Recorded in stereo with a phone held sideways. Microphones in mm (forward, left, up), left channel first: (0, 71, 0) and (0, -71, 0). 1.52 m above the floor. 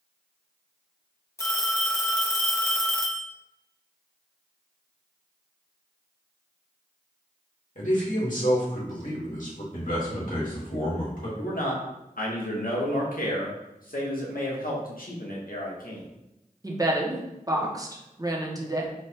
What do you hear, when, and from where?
1.4 s a phone ringing: 20° left (ahead or behind), 0.6 m
7.8 s a man speaking: 65° left (ahead or behind), 1.4 m
9.7 s a man speaking: 70° left (ahead or behind), 1.5 m
11.4 s a man speaking: 80° left, 0.9 m
16.6 s a woman speaking: 25° right (ahead or behind), 0.6 m